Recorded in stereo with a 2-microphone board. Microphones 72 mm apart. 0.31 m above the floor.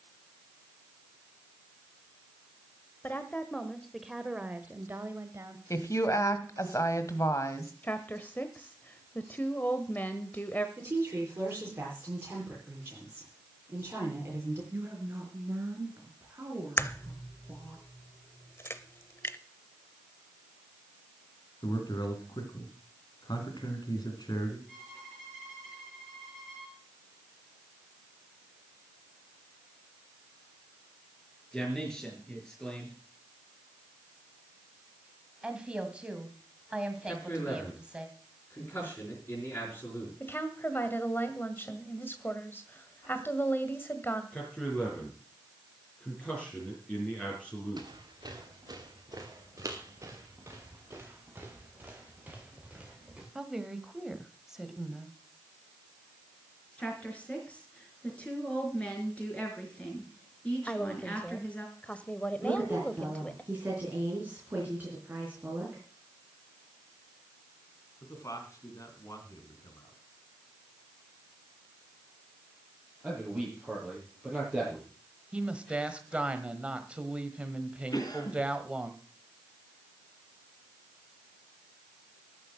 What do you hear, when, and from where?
3.0 s a woman speaking: 25° left (ahead or behind), 1.1 m; by 5.6 s 45° right (ahead or behind), 1.4 m
5.7 s a woman speaking: 45° left (ahead or behind), 1.5 m
7.8 s a woman speaking: 25° left (ahead or behind), 0.9 m
10.8 s a woman speaking: 30° right (ahead or behind), 8 m
14.7 s a woman speaking: 35° right (ahead or behind), 4 m
16.8 s a crack: 35° left (ahead or behind), 0.7 m
21.6 s a man speaking: 70° left (ahead or behind), 3 m
24.7 s a violin: 5° right (ahead or behind), 7 m
31.5 s a man speaking: 10° left (ahead or behind), 5.5 m
35.4 s a woman speaking: 15° right (ahead or behind), 2 m
37.1 s a man speaking: 30° left (ahead or behind), 5 m
40.2 s a woman speaking: 30° left (ahead or behind), 1.6 m
44.3 s a man speaking: 15° left (ahead or behind), 4 m
47.8 s footsteps: 70° right (ahead or behind), 3 m; by 53.2 s 15° right (ahead or behind), 4.5 m
53.4 s a woman speaking: 5° right (ahead or behind), 1.4 m
56.8 s a woman speaking: 20° left (ahead or behind), 4.5 m
60.7 s a woman speaking: 20° left (ahead or behind), 1.0 m
62.4 s a woman speaking: 25° right (ahead or behind), 4 m
68.0 s a man speaking: 50° left (ahead or behind), 3.5 m
73.0 s a man speaking: 15° right (ahead or behind), 7.5 m
75.3 s a woman speaking: 15° right (ahead or behind), 1.5 m
77.9 s a cough: 65° left (ahead or behind), 3.5 m